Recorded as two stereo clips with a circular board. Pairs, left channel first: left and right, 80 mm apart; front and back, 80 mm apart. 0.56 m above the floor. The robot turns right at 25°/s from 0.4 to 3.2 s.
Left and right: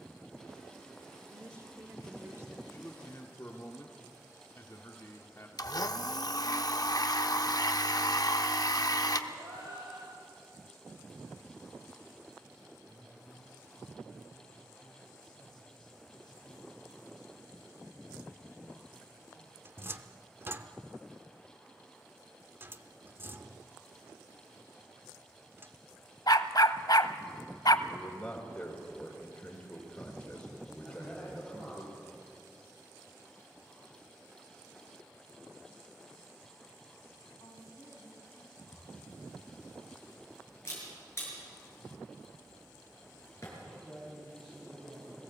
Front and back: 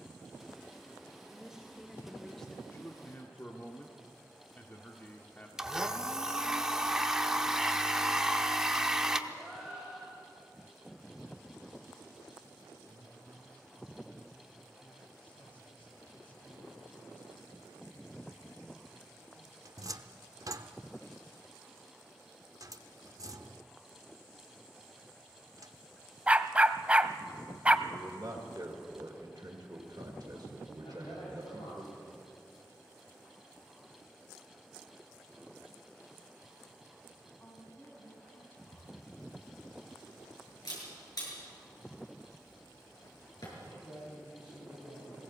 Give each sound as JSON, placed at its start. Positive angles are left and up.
{"t": 1.2, "sound": "a woman speaking", "azimuth_deg": -110, "distance_m": 1.4}
{"t": 2.7, "sound": "a man speaking", "azimuth_deg": 45, "distance_m": 1.3}
{"t": 5.6, "sound": "a blender", "azimuth_deg": 100, "distance_m": 0.8}
{"t": 9.3, "sound": "a gasp", "azimuth_deg": -80, "distance_m": 8.5}
{"t": 12.8, "sound": "a man speaking", "azimuth_deg": 70, "distance_m": 4.0}
{"t": 19.6, "sound": "a cupboard door", "azimuth_deg": -145, "distance_m": 0.7}
{"t": 26.3, "sound": "a dog barking", "azimuth_deg": 110, "distance_m": 0.6}
{"t": 27.9, "sound": "a man speaking", "azimuth_deg": 150, "distance_m": 2.5}
{"t": 30.8, "sound": "a man speaking", "azimuth_deg": 10, "distance_m": 4.5}
{"t": 37.4, "sound": "a woman speaking", "azimuth_deg": 65, "distance_m": 4.0}
{"t": 38.7, "sound": "a camera shutter", "azimuth_deg": 35, "distance_m": 6.5}
{"t": 43.6, "sound": "a man speaking", "azimuth_deg": 5, "distance_m": 9.5}